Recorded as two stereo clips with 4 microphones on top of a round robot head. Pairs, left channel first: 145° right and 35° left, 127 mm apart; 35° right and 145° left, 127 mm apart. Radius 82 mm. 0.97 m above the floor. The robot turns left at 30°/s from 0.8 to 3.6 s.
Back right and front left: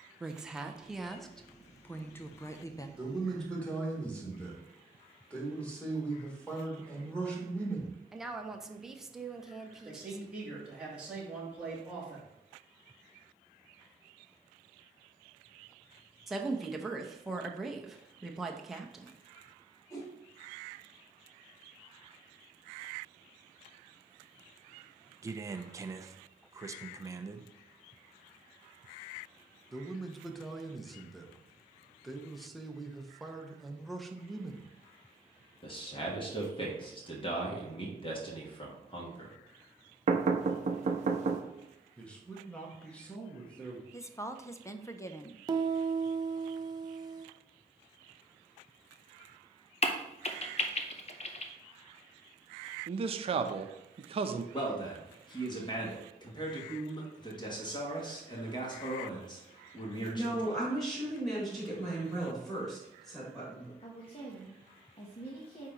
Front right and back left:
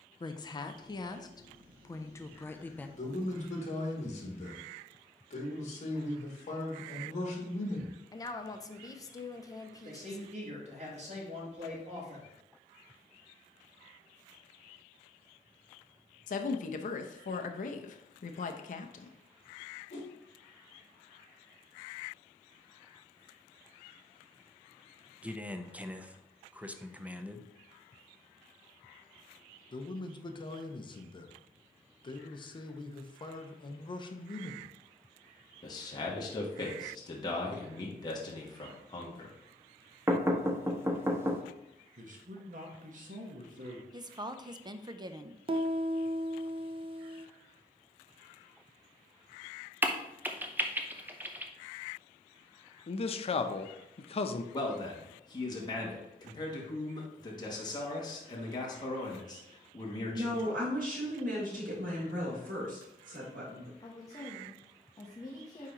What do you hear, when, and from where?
0.2 s a woman speaking: 45° right, 0.6 m; by 2.9 s 105° right, 0.6 m
3.0 s a man speaking: 45° right, 2.5 m; by 8.0 s 65° right, 2.5 m
8.1 s a woman speaking: 45° right, 0.8 m
9.8 s a man speaking: 120° left, 2.5 m
16.3 s a woman speaking: 50° right, 0.6 m
19.9 s a whoosh: 75° right, 2 m
25.2 s a man speaking: 75° left, 0.6 m
29.7 s a man speaking: 55° right, 0.9 m
35.6 s a man speaking: 95° right, 1.3 m
40.1 s knocking: 70° left, 0.8 m
42.0 s a man speaking: 135° left, 1.2 m
43.9 s a woman speaking: 165° left, 0.6 m
45.5 s a piano: 95° left, 0.5 m
49.8 s a crack: 145° right, 0.8 m
52.9 s a man speaking: straight ahead, 0.7 m
54.5 s a man speaking: 90° right, 2.0 m
60.1 s a woman speaking: 130° left, 3.5 m
63.8 s a woman speaking: 100° right, 1.0 m